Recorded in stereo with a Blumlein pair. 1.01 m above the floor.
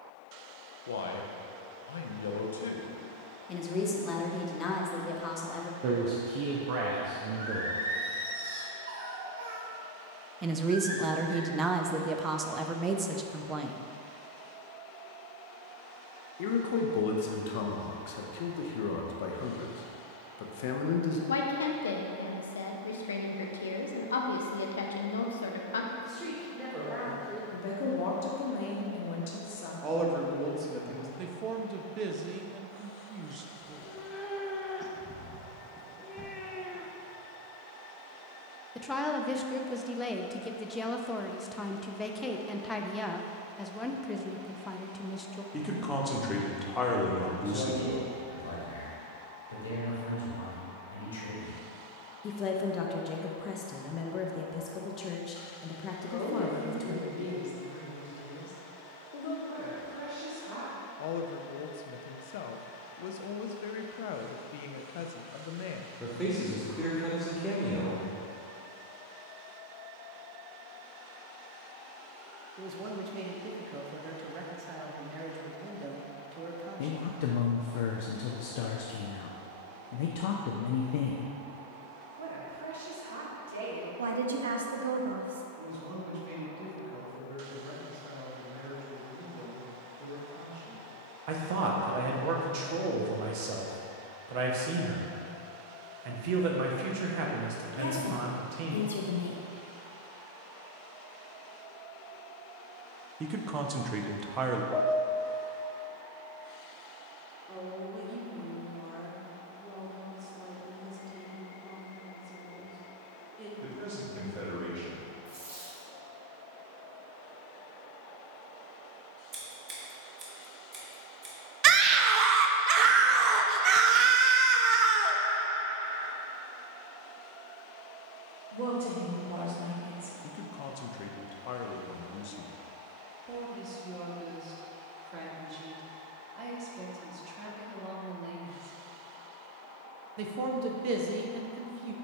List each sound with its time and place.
0.9 s a man speaking: 65° left, 0.7 m
3.5 s a woman speaking: 25° left, 1.1 m
5.8 s a man speaking: 45° right, 0.7 m
7.4 s singing: 65° right, 0.9 m
10.4 s a woman speaking: 20° right, 0.6 m
16.4 s a man speaking: 55° left, 0.8 m
21.3 s a woman speaking: 70° left, 0.6 m
25.9 s a woman speaking: 25° right, 1.8 m
27.5 s a woman speaking: 50° left, 1.1 m
29.8 s a woman speaking: 25° right, 1.3 m
31.2 s a man speaking: 35° right, 0.7 m
33.6 s a cat meowing: 10° left, 0.9 m
38.8 s a woman speaking: 10° left, 0.6 m
45.5 s a man speaking: 10° left, 1.3 m
47.5 s a man speaking: 70° left, 1.6 m
52.2 s a woman speaking: 30° left, 0.7 m
56.0 s a woman speaking: 55° left, 1.3 m
59.5 s a woman speaking: 50° right, 1.9 m
61.0 s a woman speaking: 50° left, 0.6 m
66.0 s a man speaking: straight ahead, 1.4 m
72.6 s a man speaking: 35° right, 1.1 m
76.8 s a man speaking: 55° left, 0.5 m
82.2 s a woman speaking: 60° right, 1.6 m
84.0 s a woman speaking: 65° right, 0.6 m
85.6 s a man speaking: 50° right, 1.9 m
91.3 s a man speaking: 50° right, 1.1 m
97.8 s a woman speaking: 70° left, 0.9 m
103.2 s a man speaking: 25° right, 0.7 m
104.7 s a piano: 20° left, 1.2 m
107.5 s a woman speaking: 25° right, 1.8 m
113.6 s a man speaking: 55° right, 1.6 m
115.2 s a dropped coin: 60° right, 1.7 m
119.3 s scissors: 30° right, 1.6 m
121.6 s a scream: 35° right, 0.7 m
128.5 s a woman speaking: 65° right, 1.7 m
130.2 s a man speaking: 50° left, 0.7 m
133.2 s a woman speaking: 35° right, 1.7 m
140.2 s a man speaking: 50° right, 0.8 m